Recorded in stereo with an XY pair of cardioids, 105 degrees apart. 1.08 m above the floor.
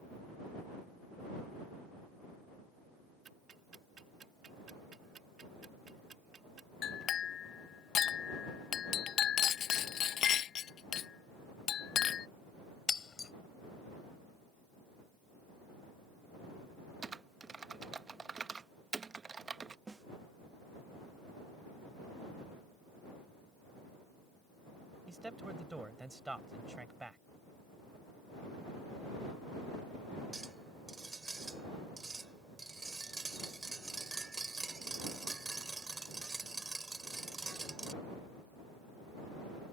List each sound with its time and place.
3.2 s ticking: 50° right
6.8 s a clink: 60° left
12.9 s breaking glass: 30° left
17.0 s typing on a keyboard: 35° right
19.9 s a snare drum: 25° right
25.1 s a man speaking: 15° right
30.3 s a clink: 20° right